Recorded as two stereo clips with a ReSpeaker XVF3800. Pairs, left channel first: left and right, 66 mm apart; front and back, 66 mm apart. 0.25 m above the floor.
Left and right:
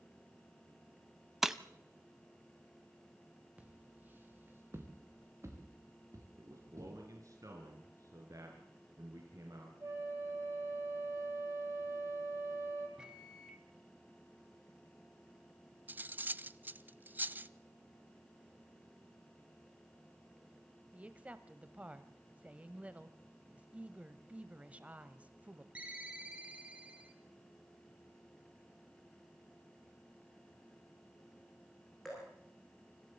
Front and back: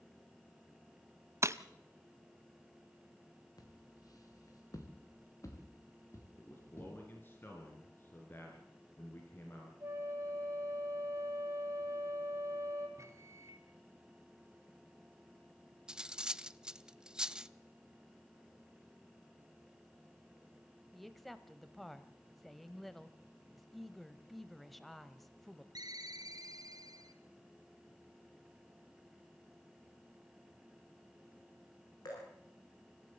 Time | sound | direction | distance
1.4 | breaking glass | 170° right | 0.8 m
3.6 | footsteps | 20° right | 3 m
6.4 | a man speaking | 60° right | 3 m
9.8 | a flute | 135° right | 3.5 m
13.0 | a microwave | 165° right | 1.6 m
15.9 | cutlery clinking | 115° right | 0.5 m
20.9 | a woman speaking | 85° right | 1.0 m
25.8 | a ringtone | 160° right | 2.5 m
32.0 | dripping | 5° left | 8.5 m